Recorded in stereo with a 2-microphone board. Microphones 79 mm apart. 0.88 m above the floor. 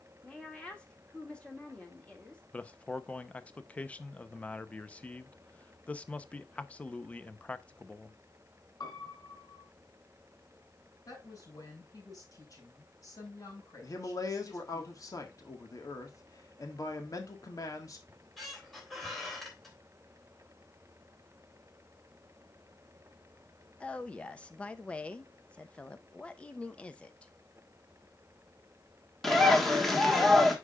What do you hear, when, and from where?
0.2 s a woman speaking: 15° left (ahead or behind), 2 m
2.5 s a man speaking: 20° left (ahead or behind), 0.6 m
8.8 s a piano: 60° left (ahead or behind), 1.5 m
11.1 s a woman speaking: 50° left (ahead or behind), 5.5 m
13.8 s a man speaking: 50° left (ahead or behind), 1.6 m
18.1 s a squeak: 5° left (ahead or behind), 3 m
23.8 s a woman speaking: 15° left (ahead or behind), 0.7 m
29.2 s a bird: 5° left (ahead or behind), 1.5 m